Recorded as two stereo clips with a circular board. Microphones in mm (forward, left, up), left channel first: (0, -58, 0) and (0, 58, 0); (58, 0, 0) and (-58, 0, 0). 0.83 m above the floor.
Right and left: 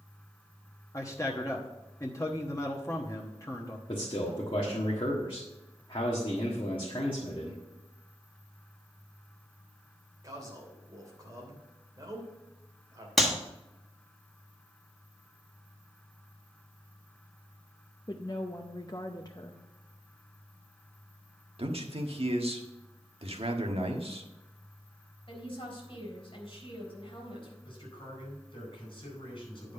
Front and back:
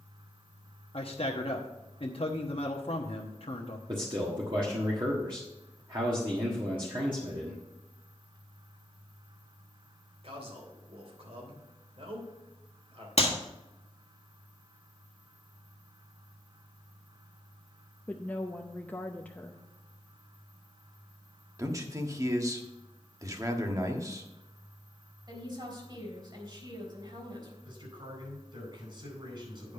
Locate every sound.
0.9 s a man speaking: 30° right, 1.0 m
3.9 s a man speaking: 135° right, 1.4 m
10.2 s a man speaking: 150° left, 3 m
13.2 s a clap: straight ahead, 1.3 m
18.1 s a woman speaking: 65° right, 0.6 m
21.6 s a man speaking: 120° left, 1.3 m
25.3 s a woman speaking: 130° right, 3.5 m
27.6 s a man speaking: 135° right, 4.5 m